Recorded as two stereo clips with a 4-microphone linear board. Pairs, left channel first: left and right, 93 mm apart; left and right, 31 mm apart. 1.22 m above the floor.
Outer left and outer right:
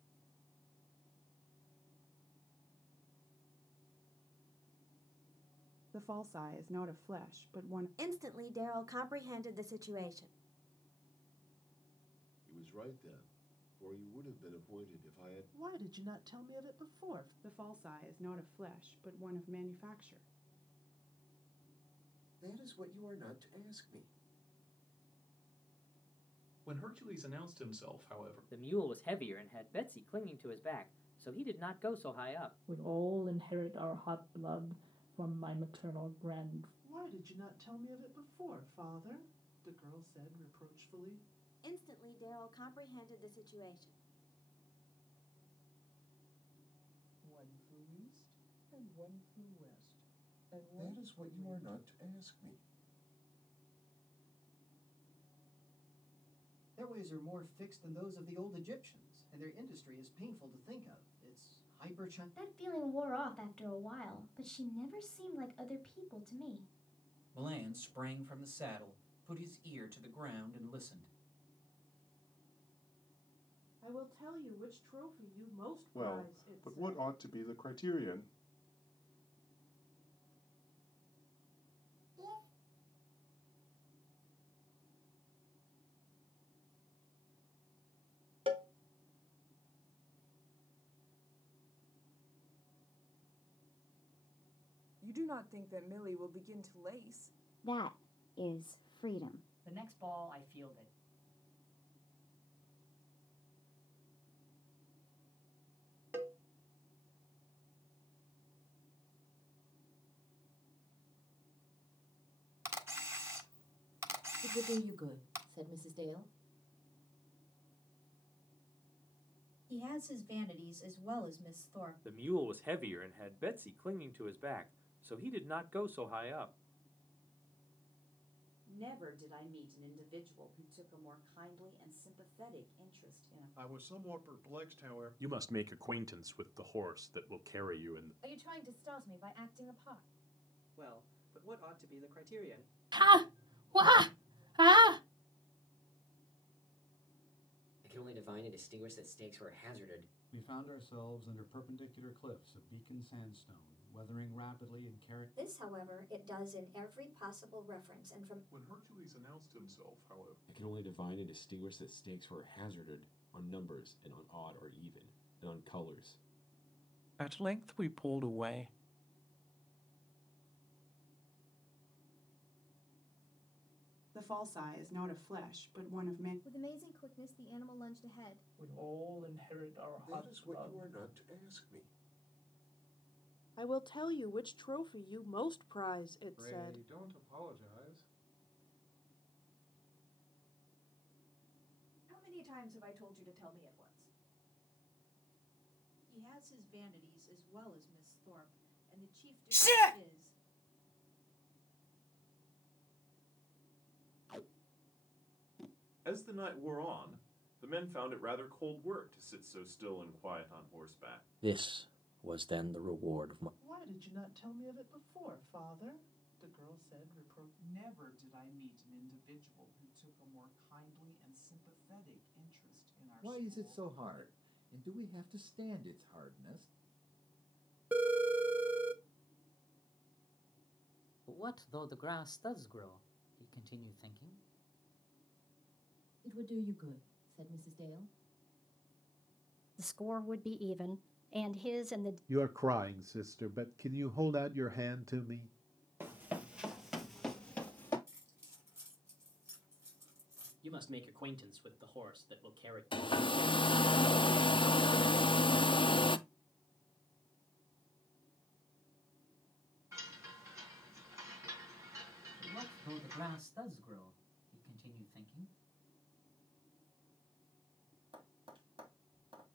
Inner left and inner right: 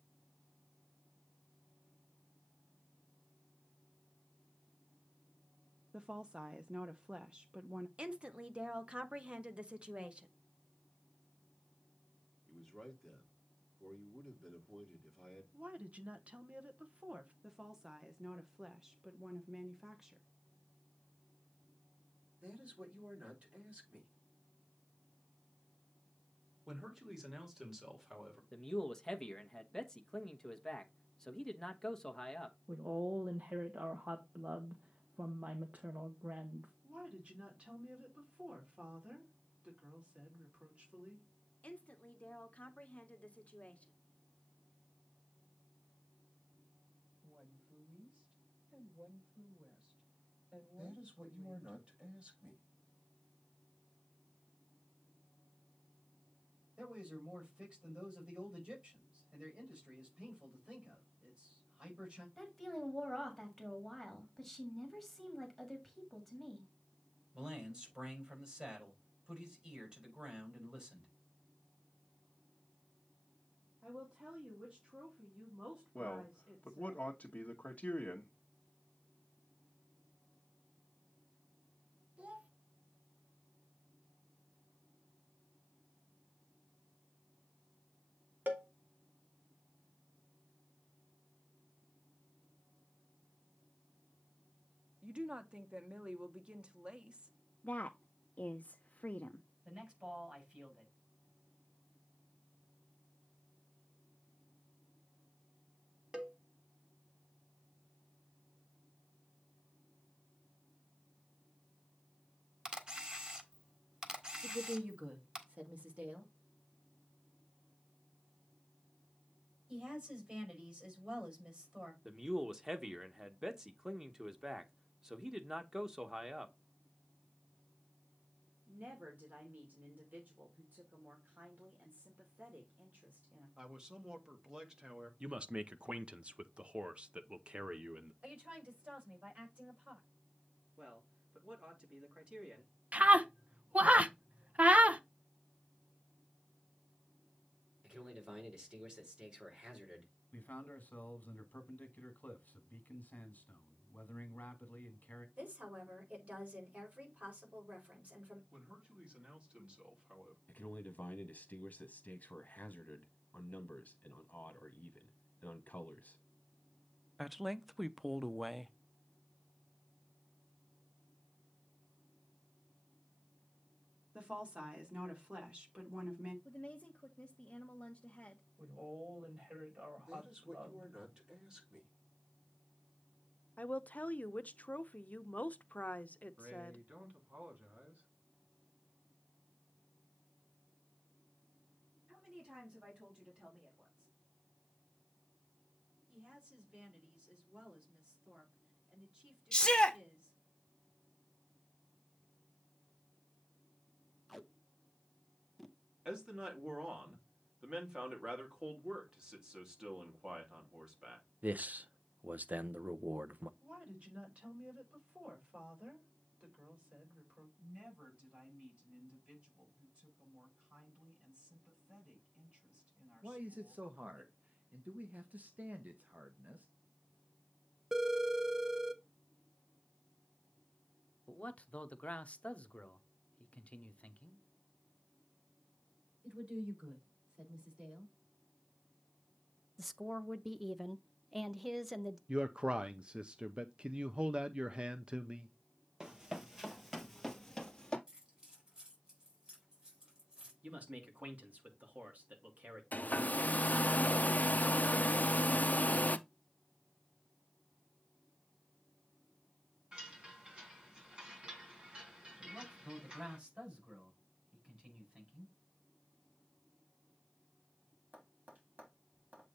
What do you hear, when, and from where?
5.9 s a woman speaking: 30° right (ahead or behind), 0.6 m
8.0 s a woman speaking: 35° right (ahead or behind), 1.1 m
12.5 s a man speaking: centre (ahead or behind), 1.8 m
15.5 s a woman speaking: 50° right (ahead or behind), 0.8 m
17.4 s a woman speaking: 15° right (ahead or behind), 0.8 m
22.4 s a man speaking: 50° right (ahead or behind), 3 m
26.7 s a man speaking: 10° right (ahead or behind), 2.5 m
28.5 s a man speaking: 20° left (ahead or behind), 1.1 m
32.7 s a woman speaking: 65° right (ahead or behind), 1.0 m
36.8 s a woman speaking: 35° right (ahead or behind), 3.5 m
41.6 s a woman speaking: 50° left (ahead or behind), 1.4 m
47.2 s a woman speaking: 50° right (ahead or behind), 5.5 m
50.8 s a man speaking: 35° right (ahead or behind), 5.5 m
56.8 s a man speaking: 30° right (ahead or behind), 4.5 m
62.4 s a woman speaking: 10° left (ahead or behind), 1.9 m
67.3 s a man speaking: 30° right (ahead or behind), 4.5 m
73.8 s a woman speaking: 35° right (ahead or behind), 3 m
76.0 s a man speaking: 55° left (ahead or behind), 1.1 m
82.2 s a child speaking: 45° right (ahead or behind), 1.0 m
88.5 s a cowbell: 80° right, 1.1 m
95.0 s a woman speaking: 35° right (ahead or behind), 0.9 m
97.6 s a woman speaking: 60° left (ahead or behind), 0.5 m
99.7 s a man speaking: 30° right (ahead or behind), 5 m
106.1 s a cowbell: 25° right (ahead or behind), 1.2 m
112.7 s a camera shutter: 30° right (ahead or behind), 1.4 m
114.4 s a woman speaking: 50° right (ahead or behind), 2 m
119.7 s a woman speaking: 30° right (ahead or behind), 5 m
122.0 s a man speaking: 20° right (ahead or behind), 0.9 m
128.7 s a woman speaking: 70° right (ahead or behind), 1.9 m
133.6 s a man speaking: 25° right (ahead or behind), 1.8 m
135.2 s a man speaking: 40° right (ahead or behind), 0.7 m
138.2 s a woman speaking: 50° right (ahead or behind), 5.5 m
140.8 s a man speaking: 35° right (ahead or behind), 3.5 m
142.9 s a scream: 50° right (ahead or behind), 0.8 m
147.8 s a man speaking: 30° right (ahead or behind), 3.5 m
150.3 s a man speaking: 70° left (ahead or behind), 1.7 m
155.4 s a woman speaking: 55° right (ahead or behind), 4 m
158.5 s a man speaking: 40° right (ahead or behind), 3.5 m
160.5 s a man speaking: 65° left (ahead or behind), 0.9 m
167.2 s a woman speaking: 5° right (ahead or behind), 0.5 m
174.2 s a woman speaking: 45° right (ahead or behind), 3 m
176.4 s a woman speaking: 35° left (ahead or behind), 1.0 m
178.6 s a woman speaking: 50° right (ahead or behind), 5 m
180.1 s a man speaking: 25° right (ahead or behind), 3 m
183.6 s a woman speaking: 60° left (ahead or behind), 0.6 m
186.4 s a man speaking: 70° right (ahead or behind), 3 m
192.1 s a woman speaking: 45° right (ahead or behind), 3 m
196.1 s a woman speaking: 40° right (ahead or behind), 4.5 m
199.5 s a shout: 25° left (ahead or behind), 1.5 m
204.3 s tape being pulled: centre (ahead or behind), 0.8 m
206.1 s a man speaking: 25° right (ahead or behind), 2.5 m
211.4 s a man speaking: 65° right (ahead or behind), 0.6 m
213.6 s a woman speaking: 50° right (ahead or behind), 4.5 m
217.6 s a woman speaking: 55° right (ahead or behind), 6.5 m
223.2 s a man speaking: 60° right (ahead or behind), 1.0 m
227.9 s a phone ringing: 15° right (ahead or behind), 0.7 m
231.3 s a man speaking: 50° left (ahead or behind), 0.8 m
236.2 s a woman speaking: 45° right (ahead or behind), 5.5 m
239.8 s a woman speaking: 5° right (ahead or behind), 0.7 m
242.3 s a man speaking: 35° right (ahead or behind), 0.5 m
246.0 s running footsteps: 25° right (ahead or behind), 1.6 m; by 248.0 s 25° left (ahead or behind), 1.6 m
248.1 s keys jangling: 30° right (ahead or behind), 4.5 m
250.6 s a man speaking: 55° right (ahead or behind), 2 m
252.9 s a hair dryer: 65° left (ahead or behind), 0.6 m
259.9 s a chime: 30° right (ahead or behind), 3 m
262.4 s a man speaking: 30° right (ahead or behind), 5.5 m
268.1 s tapping: 65° right (ahead or behind), 3 m